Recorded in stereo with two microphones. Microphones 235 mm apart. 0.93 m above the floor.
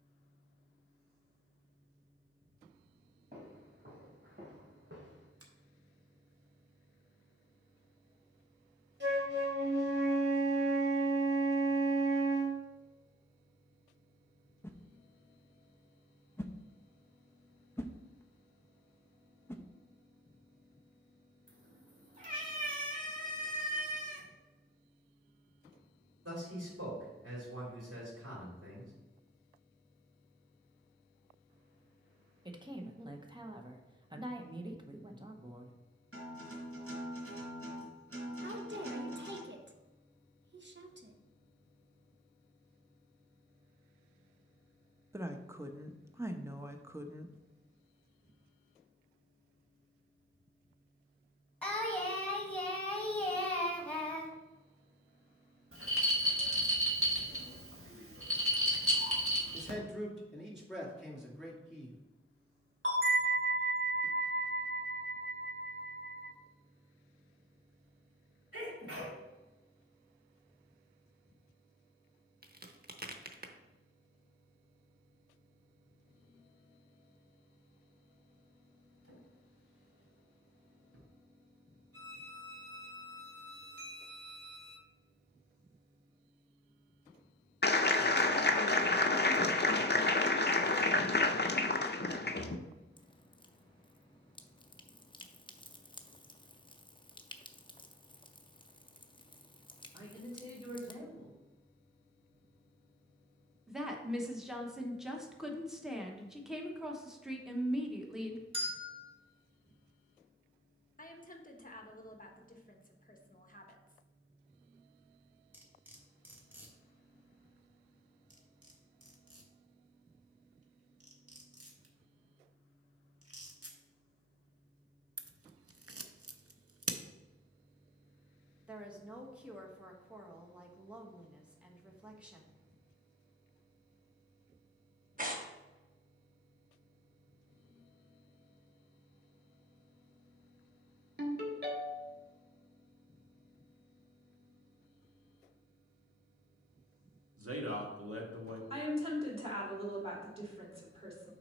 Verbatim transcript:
Thus he spoke, as one who says common things. It came at length, however, and I immediately went on board. How dare you take it? He shouted. But I couldn't. I know I couldn't. His head drooped, and each breath came as a great heave. That Missus Johnson just couldn't stand, and she came across the street immediately. I am tempted to add a little about the difference in personal habits. There is no cure for a quarrel like loneliness and reflection. Zadok led the way. I am tempted to add a little about the difference in person.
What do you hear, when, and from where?
3.3 s footsteps: 35° right (ahead or behind), 3.5 m; by 5.3 s 55° right (ahead or behind), 1.9 m
5.4 s a finger snap: 85° right, 1.4 m
9.0 s a flute: 50° right (ahead or behind), 1.5 m
14.6 s a whoosh: 10° left (ahead or behind), 0.5 m
21.5 s a cat meowing: 35° right (ahead or behind), 1.6 m
26.2 s a man speaking: 85° right, 3 m
32.5 s a woman speaking: 20° right (ahead or behind), 0.7 m
36.1 s a guitar: 75° right (ahead or behind), 3.5 m
38.4 s a woman speaking: 50° right (ahead or behind), 0.9 m
45.1 s a woman speaking: 10° right (ahead or behind), 0.6 m
51.6 s singing: 5° left (ahead or behind), 1.4 m
55.7 s a rattle: 65° right (ahead or behind), 1.3 m
59.5 s a man speaking: centre (ahead or behind), 2 m
62.8 s a bell: 60° right (ahead or behind), 1.9 m
68.5 s a sneeze: 65° right (ahead or behind), 3.5 m
72.4 s a crack: 40° right (ahead or behind), 0.7 m
79.0 s a drawer: 80° right, 3 m
81.9 s a violin: 65° right (ahead or behind), 2.5 m
83.8 s a chime: 55° right (ahead or behind), 3.5 m
87.6 s a clap: 45° left (ahead or behind), 0.5 m
93.0 s dripping: 20° left (ahead or behind), 0.5 m
99.9 s a man speaking: 15° right (ahead or behind), 2.5 m
103.7 s a woman speaking: centre (ahead or behind), 1.0 m
108.5 s a bell: 20° right (ahead or behind), 2 m
111.0 s a woman speaking: 35° left (ahead or behind), 1.0 m
115.5 s cutlery clinking: 10° right (ahead or behind), 1.3 m
118.3 s cutlery clinking: 80° right, 1.2 m
125.2 s scissors: 75° right (ahead or behind), 0.6 m
128.7 s a woman speaking: 5° right (ahead or behind), 1.1 m
135.2 s tearing paper: 35° right (ahead or behind), 1.0 m
141.2 s a ringtone: 45° right (ahead or behind), 1.4 m
147.4 s a man speaking: 75° right (ahead or behind), 1.5 m
148.7 s a woman speaking: 25° right (ahead or behind), 2.5 m